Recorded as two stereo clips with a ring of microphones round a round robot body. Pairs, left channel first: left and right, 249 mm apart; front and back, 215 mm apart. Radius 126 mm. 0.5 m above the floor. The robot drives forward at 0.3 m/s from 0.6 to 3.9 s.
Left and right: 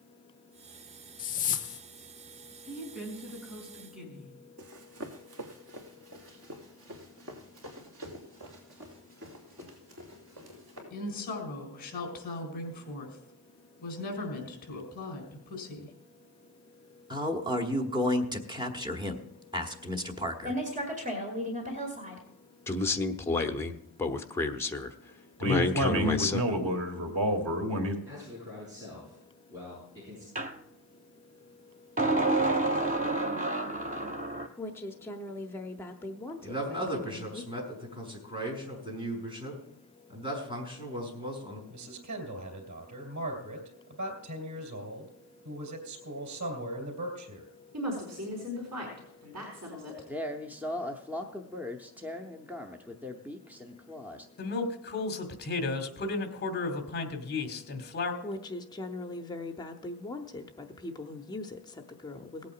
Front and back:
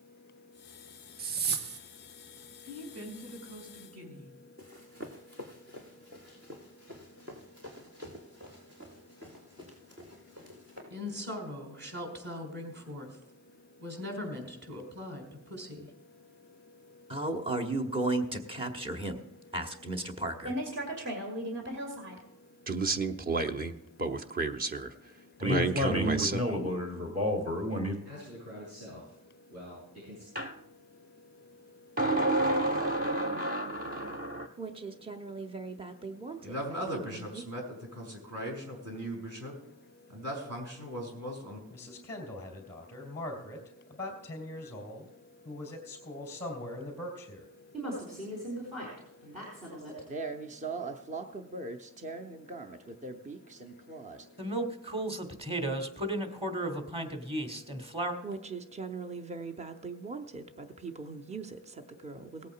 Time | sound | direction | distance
1.2 | a whoosh | 140° left | 0.9 m
2.7 | a woman speaking | 175° right | 5.5 m
4.6 | running footsteps | 120° right | 1.6 m
10.9 | a woman speaking | 145° left | 4 m
17.1 | a man speaking | 145° right | 1.2 m
20.4 | a woman speaking | 145° right | 2 m
22.7 | a man speaking | 165° left | 0.9 m
25.4 | a man speaking | 115° right | 2.0 m
28.1 | a man speaking | 165° right | 7 m
30.4 | a squeak | 140° right | 0.7 m
34.6 | a woman speaking | 160° left | 0.8 m
36.4 | a man speaking | 160° right | 5 m
41.7 | a man speaking | 80° right | 2.5 m
47.7 | a woman speaking | 115° right | 4 m
50.1 | a man speaking | 170° right | 0.7 m
54.4 | a man speaking | 125° left | 1.7 m
58.2 | a woman speaking | 150° left | 0.7 m